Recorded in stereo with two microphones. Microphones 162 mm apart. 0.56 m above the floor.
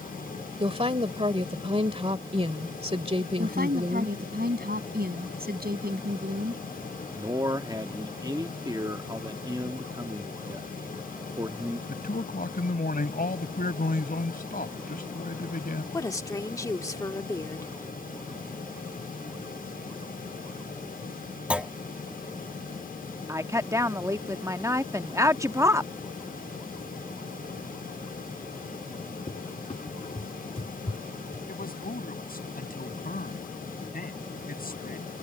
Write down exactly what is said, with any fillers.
You'll find the party at the Pine Top Inn, said J. Pinkney Bloom. You'll find the party at the Pine Top Inn, said J. Pinkney Bloom. Nor had he any fear of an end coming yet. For he... At two o'clock in the morning, all the queer goings-on stopped, just the way they began. What a strange use for a beard. I cut down the leaf with my knife, and out you pop.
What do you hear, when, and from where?
0.6 s a woman speaking: 35° right (ahead or behind)
3.4 s a woman speaking: 70° right (ahead or behind)
7.2 s a man speaking: 25° right (ahead or behind)
11.9 s a man speaking: 65° left (ahead or behind)
15.9 s a woman speaking: 20° left (ahead or behind)
21.5 s a clunk: 10° right (ahead or behind)
23.3 s a woman speaking: 20° right (ahead or behind)
29.3 s a cupboard door: 45° left (ahead or behind)
31.5 s a man speaking: 65° left (ahead or behind)